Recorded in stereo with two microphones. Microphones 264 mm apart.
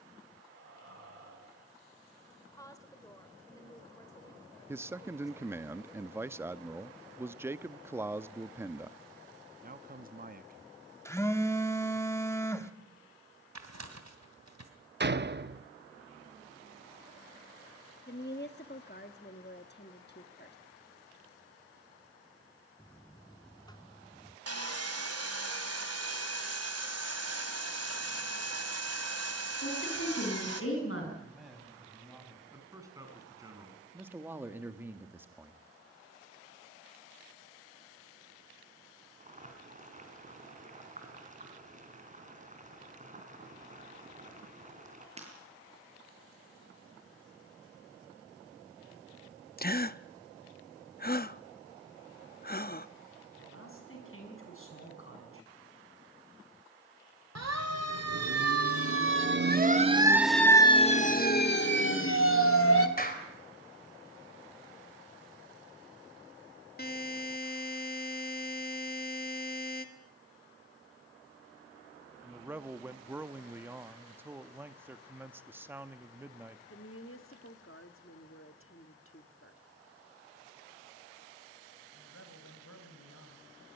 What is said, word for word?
His second-in-command and vice-admiral was Jacob Claaz Bulpenda. Now comes Mayak. The municipal guardsmen were attended to first. Eight months. But first up was the general. Mister Waller intervened at this point. Last they came to a small cottage. Revel went whirlingly on until at length there commenced the sounding of midnight. The municipal guardsmen were attended to first. The revel went whirlingly on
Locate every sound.
0.4 s breathing: 60° right (ahead or behind), 6.5 m
2.4 s a woman speaking: 10° left (ahead or behind), 2.0 m
4.7 s a man speaking: 10° right (ahead or behind), 0.6 m
9.6 s a man speaking: 35° right (ahead or behind), 0.7 m
11.1 s a phone buzzing: 10° left (ahead or behind), 1.1 m
13.6 s tearing paper: 85° right, 2.5 m
15.0 s a door slam: 40° right (ahead or behind), 0.7 m
18.1 s a woman speaking: 40° left (ahead or behind), 1.1 m
22.8 s a buzzer: 15° left (ahead or behind), 1.5 m
24.5 s sawing: 65° right (ahead or behind), 2.5 m
29.6 s a woman speaking: 55° left (ahead or behind), 8 m
31.2 s a man speaking: centre (ahead or behind), 5.5 m
32.5 s a man speaking: 10° right (ahead or behind), 5.5 m
33.9 s a man speaking: 10° right (ahead or behind), 1.4 m
39.2 s boiling: 30° right (ahead or behind), 4 m
45.2 s breaking glass: 25° right (ahead or behind), 6 m
49.6 s a gasp: 35° left (ahead or behind), 0.6 m
53.4 s a man speaking: 55° left (ahead or behind), 6.5 m
57.4 s a siren: 75° right (ahead or behind), 2 m; by 62.9 s 55° left (ahead or behind), 2 m
63.0 s a clap: 35° left (ahead or behind), 3 m
66.8 s a buzzer: 35° left (ahead or behind), 1.6 m
72.2 s a man speaking: 10° right (ahead or behind), 0.8 m
76.7 s a woman speaking: 55° left (ahead or behind), 1.4 m
81.9 s a man speaking: 80° left, 4 m